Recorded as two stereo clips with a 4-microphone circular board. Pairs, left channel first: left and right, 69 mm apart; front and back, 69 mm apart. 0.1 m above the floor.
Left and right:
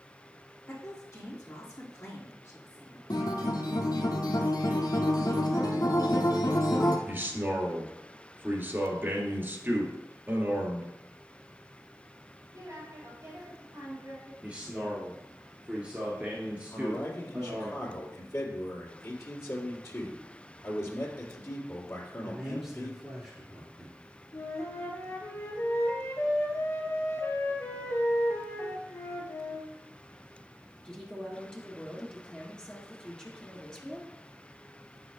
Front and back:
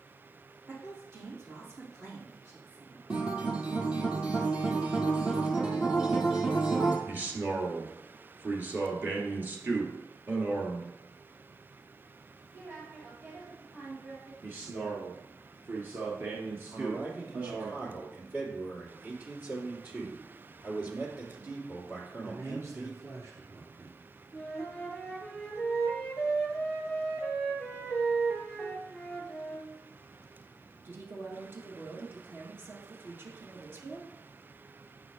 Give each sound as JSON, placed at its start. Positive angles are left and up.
{"t": 0.7, "sound": "a woman speaking", "azimuth_deg": 140, "distance_m": 3.5}
{"t": 3.1, "sound": "a guitar", "azimuth_deg": 105, "distance_m": 1.2}
{"t": 7.1, "sound": "a man speaking", "azimuth_deg": -135, "distance_m": 2.0}
{"t": 12.5, "sound": "a woman speaking", "azimuth_deg": -125, "distance_m": 3.5}
{"t": 14.4, "sound": "a man speaking", "azimuth_deg": -150, "distance_m": 1.4}
{"t": 16.7, "sound": "a man speaking", "azimuth_deg": 130, "distance_m": 3.0}
{"t": 22.2, "sound": "a man speaking", "azimuth_deg": -175, "distance_m": 2.0}
{"t": 24.3, "sound": "a flute", "azimuth_deg": 80, "distance_m": 1.6}
{"t": 30.9, "sound": "a woman speaking", "azimuth_deg": 160, "distance_m": 1.7}